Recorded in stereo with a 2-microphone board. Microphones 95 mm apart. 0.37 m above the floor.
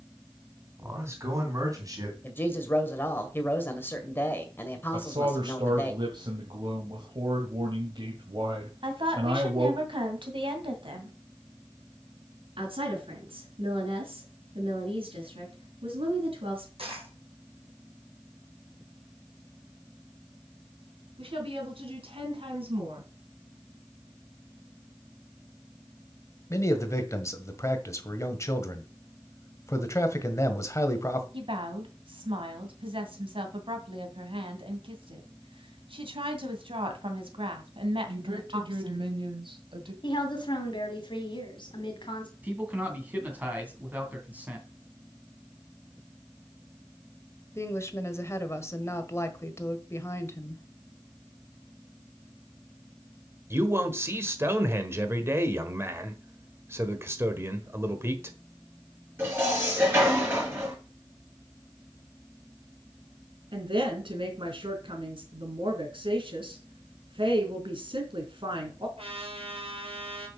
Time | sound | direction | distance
0.8 | a man speaking | 25° right (ahead or behind) | 3 m
2.2 | a woman speaking | 25° left (ahead or behind) | 1.9 m
4.9 | a man speaking | 50° right (ahead or behind) | 1.8 m
8.8 | a woman speaking | 65° right (ahead or behind) | 2.5 m
12.6 | a woman speaking | 70° right (ahead or behind) | 5 m
16.8 | a dropped coin | 90° right | 4.5 m
21.2 | a woman speaking | 70° right (ahead or behind) | 4 m
26.5 | a man speaking | 30° left (ahead or behind) | 1.6 m
31.3 | a woman speaking | 65° right (ahead or behind) | 2.5 m
38.1 | a woman speaking | 60° right (ahead or behind) | 2 m
40.0 | a woman speaking | 60° left (ahead or behind) | 2.5 m
42.4 | a man speaking | 15° right (ahead or behind) | 2.5 m
47.5 | a woman speaking | 30° left (ahead or behind) | 1.4 m
53.5 | a man speaking | 25° right (ahead or behind) | 1.4 m
59.2 | dishes clattering | 20° right (ahead or behind) | 4.5 m
63.5 | a woman speaking | 60° right (ahead or behind) | 3.5 m
69.0 | a trumpet | 80° right | 5 m